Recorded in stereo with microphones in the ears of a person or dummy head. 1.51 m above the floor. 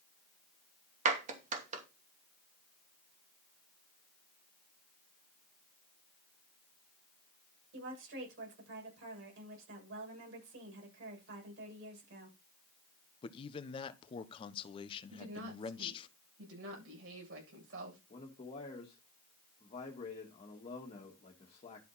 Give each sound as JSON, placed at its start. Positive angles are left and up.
{"t": 1.1, "sound": "a clap", "side_deg": -45, "distance_m": 2.5}
{"t": 7.7, "sound": "a woman speaking", "side_deg": -75, "distance_m": 7.0}
{"t": 13.2, "sound": "a man speaking", "side_deg": 35, "distance_m": 1.1}
{"t": 15.1, "sound": "a woman speaking", "side_deg": -80, "distance_m": 8.0}
{"t": 18.1, "sound": "a man speaking", "side_deg": 30, "distance_m": 2.0}